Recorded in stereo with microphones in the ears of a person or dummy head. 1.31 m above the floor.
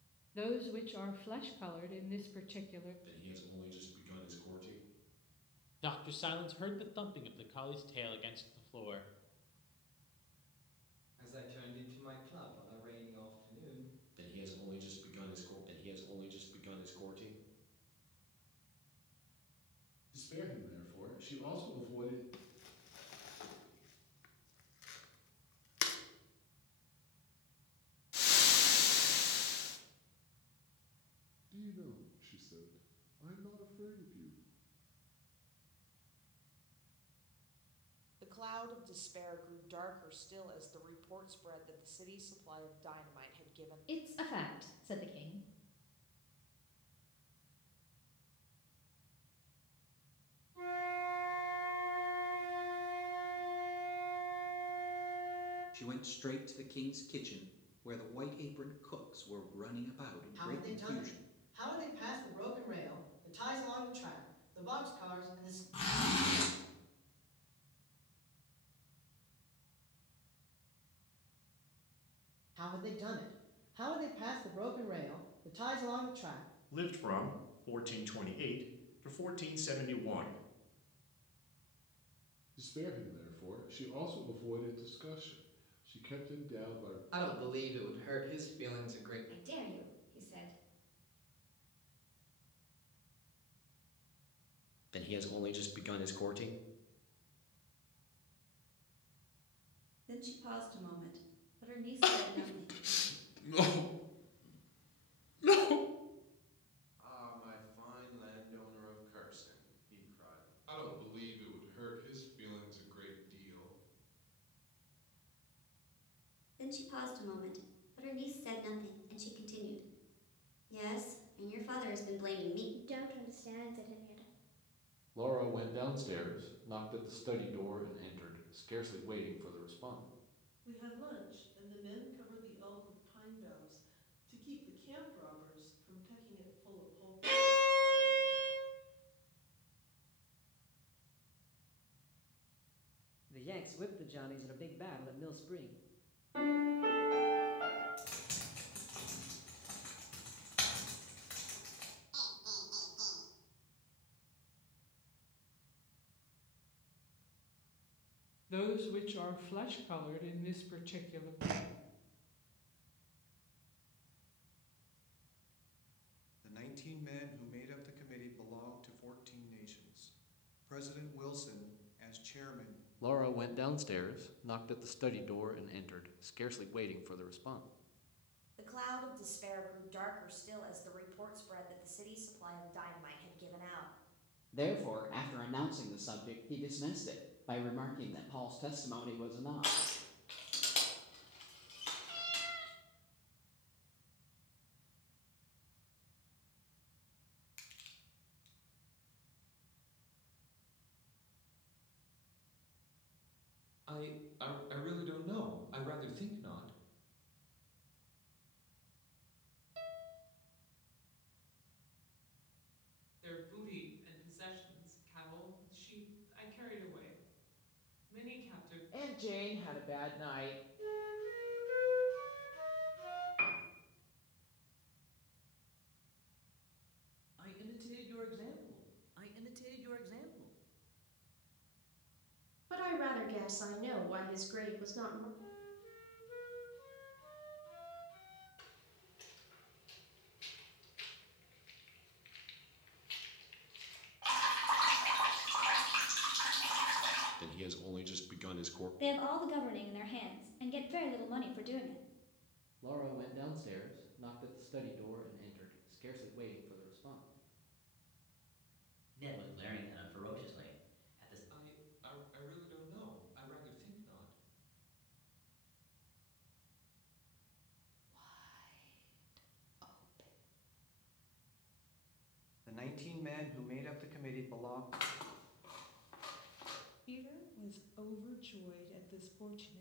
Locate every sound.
0.3 s a woman speaking: 10° left (ahead or behind), 0.5 m
3.0 s a man speaking: 75° right (ahead or behind), 2 m
5.8 s a man speaking: 30° left (ahead or behind), 0.6 m
11.2 s a man speaking: 80° right, 3 m
14.2 s a man speaking: 75° right (ahead or behind), 1.3 m
15.7 s a man speaking: 35° right (ahead or behind), 0.8 m
20.1 s a man speaking: 60° left (ahead or behind), 2 m
22.3 s crumpling: 60° left (ahead or behind), 0.7 m
28.1 s frying: 50° left (ahead or behind), 0.8 m
31.5 s a man speaking: 15° right (ahead or behind), 0.5 m
38.2 s a woman speaking: 30° right (ahead or behind), 0.7 m
43.9 s a woman speaking: 25° left (ahead or behind), 0.7 m
50.5 s a flute: 20° right (ahead or behind), 3 m
55.7 s a man speaking: 15° left (ahead or behind), 0.7 m
60.4 s a man speaking: 85° right, 3.5 m
65.7 s a zipper: 25° left (ahead or behind), 1.4 m
72.6 s a man speaking: 20° right (ahead or behind), 0.6 m
76.7 s a man speaking: 60° left (ahead or behind), 1.1 m
82.6 s a man speaking: 20° right (ahead or behind), 1.0 m
87.1 s a man speaking: 65° right (ahead or behind), 1.4 m
89.3 s a woman speaking: 65° right (ahead or behind), 3.5 m
94.9 s a man speaking: 55° left (ahead or behind), 0.7 m
100.1 s a woman speaking: 45° right (ahead or behind), 1.6 m
102.0 s crying: 60° left (ahead or behind), 0.6 m
107.0 s a man speaking: 80° right, 2 m
110.7 s a man speaking: 60° right (ahead or behind), 2.5 m
116.6 s a woman speaking: 80° left, 1.6 m
122.7 s a woman speaking: 45° right (ahead or behind), 0.6 m
125.2 s a man speaking: 20° right (ahead or behind), 1.1 m
130.7 s a woman speaking: 30° right (ahead or behind), 3 m
137.2 s a violin: 60° right (ahead or behind), 3.5 m
143.3 s a man speaking: 5° left (ahead or behind), 0.5 m
146.3 s a piano: 35° right (ahead or behind), 3.5 m
148.0 s typing on a keyboard: 10° left (ahead or behind), 1.8 m
152.1 s laughter: 75° right (ahead or behind), 1.6 m
158.5 s a woman speaking: 40° left (ahead or behind), 0.8 m
161.4 s a door slam: 50° right (ahead or behind), 0.6 m
166.4 s a man speaking: 65° left (ahead or behind), 0.9 m
173.0 s a man speaking: 75° left (ahead or behind), 0.5 m
178.6 s a woman speaking: 45° right (ahead or behind), 1.2 m
184.5 s a woman speaking: 10° left (ahead or behind), 0.6 m
189.6 s crushing: 30° left (ahead or behind), 1.1 m
192.1 s a cat meowing: 15° right (ahead or behind), 0.6 m
197.6 s crushing: 40° left (ahead or behind), 0.8 m
203.9 s a man speaking: 30° right (ahead or behind), 1.6 m
209.8 s a piano: 35° right (ahead or behind), 0.7 m
213.2 s a woman speaking: 85° right, 4 m
218.9 s a woman speaking: 20° left (ahead or behind), 0.5 m
220.8 s a flute: 50° right (ahead or behind), 4 m
223.4 s a piano: 50° right (ahead or behind), 1.3 m
227.4 s a man speaking: 15° right (ahead or behind), 2.5 m
229.2 s a man speaking: 60° right (ahead or behind), 0.7 m
232.7 s a woman speaking: 80° right, 0.9 m
235.4 s a flute: 30° left (ahead or behind), 1.2 m
238.6 s footsteps: 25° left (ahead or behind), 2.5 m; by 244.1 s 20° left (ahead or behind), 2 m
244.2 s dripping: 20° right (ahead or behind), 2.5 m
247.4 s a man speaking: 5° right (ahead or behind), 0.5 m
249.0 s a woman speaking: 25° left (ahead or behind), 0.8 m
252.8 s a man speaking: 55° right (ahead or behind), 0.7 m
259.1 s a man speaking: 60° right (ahead or behind), 2.5 m
261.5 s a man speaking: 60° right (ahead or behind), 2.5 m
268.1 s whispering: 25° right (ahead or behind), 0.7 m
272.7 s a man speaking: 5° left (ahead or behind), 0.9 m
274.9 s scissors: 25° left (ahead or behind), 1.0 m
277.1 s a woman speaking: 30° left (ahead or behind), 1.0 m